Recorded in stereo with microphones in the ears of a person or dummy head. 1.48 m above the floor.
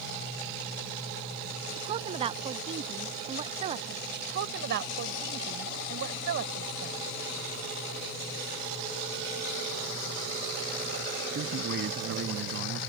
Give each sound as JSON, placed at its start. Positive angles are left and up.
{"t": 1.7, "sound": "a woman speaking", "side_deg": -35}
{"t": 4.1, "sound": "a woman speaking", "side_deg": -60}
{"t": 11.3, "sound": "a man speaking", "side_deg": -65}